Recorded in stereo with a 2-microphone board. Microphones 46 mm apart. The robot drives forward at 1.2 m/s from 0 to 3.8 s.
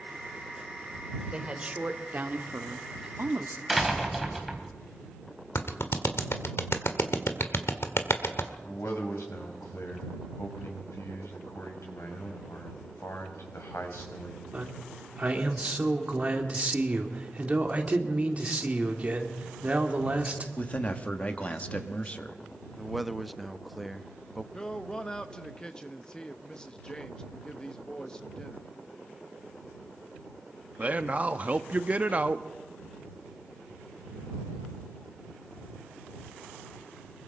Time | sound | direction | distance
1.3 | a woman speaking | 25° right (ahead or behind) | 2.5 m
3.7 | a door slam | 5° right (ahead or behind) | 3 m
5.5 | a clap | 70° left (ahead or behind) | 1.6 m
8.6 | a man speaking | 80° left | 5.5 m
14.5 | a man speaking | 30° right (ahead or behind) | 2 m
20.6 | a man speaking | 30° left (ahead or behind) | 1.5 m
22.8 | a man speaking | centre (ahead or behind) | 0.6 m
24.5 | a man speaking | 20° left (ahead or behind) | 1.0 m
30.8 | a man speaking | 30° right (ahead or behind) | 0.6 m